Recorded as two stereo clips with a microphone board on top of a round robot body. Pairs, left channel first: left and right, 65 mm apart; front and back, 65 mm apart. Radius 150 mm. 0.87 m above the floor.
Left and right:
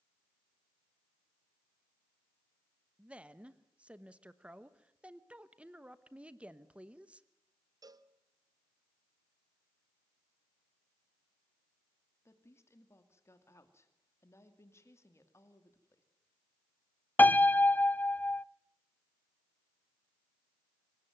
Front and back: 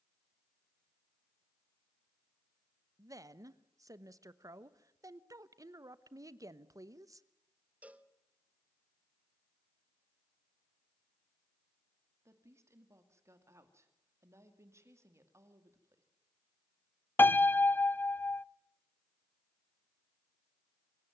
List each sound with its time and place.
3.0 s a woman speaking: 160° right, 1.3 m
7.8 s a cowbell: 110° right, 1.0 m
12.2 s a woman speaking: 135° left, 2.5 m
17.2 s a piano: 40° left, 0.5 m